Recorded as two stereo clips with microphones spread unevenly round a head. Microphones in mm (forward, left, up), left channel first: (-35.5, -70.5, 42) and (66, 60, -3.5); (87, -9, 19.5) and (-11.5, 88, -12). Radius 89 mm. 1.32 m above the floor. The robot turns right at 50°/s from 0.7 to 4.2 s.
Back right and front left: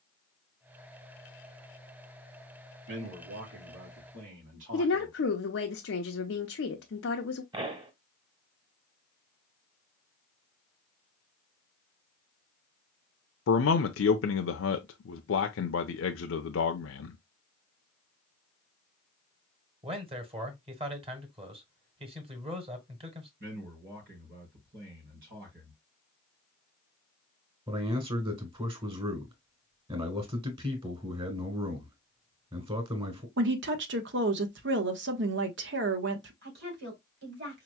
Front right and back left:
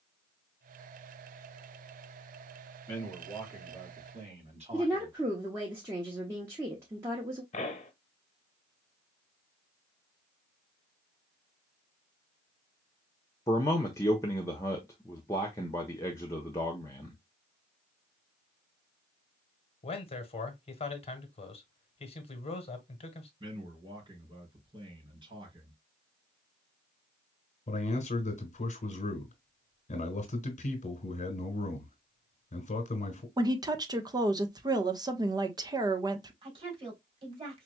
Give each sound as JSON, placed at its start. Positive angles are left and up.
{"t": 2.9, "sound": "a man speaking", "azimuth_deg": 30, "distance_m": 3.0}
{"t": 4.7, "sound": "a woman speaking", "azimuth_deg": -150, "distance_m": 0.7}
{"t": 7.5, "sound": "a pop", "azimuth_deg": -5, "distance_m": 1.4}
{"t": 13.5, "sound": "a man speaking", "azimuth_deg": -120, "distance_m": 0.6}
{"t": 19.8, "sound": "a man speaking", "azimuth_deg": 5, "distance_m": 1.4}
{"t": 23.4, "sound": "a man speaking", "azimuth_deg": 85, "distance_m": 4.0}
{"t": 27.7, "sound": "a man speaking", "azimuth_deg": -10, "distance_m": 1.4}
{"t": 33.4, "sound": "a woman speaking", "azimuth_deg": 75, "distance_m": 1.1}
{"t": 36.4, "sound": "a woman speaking", "azimuth_deg": 85, "distance_m": 3.5}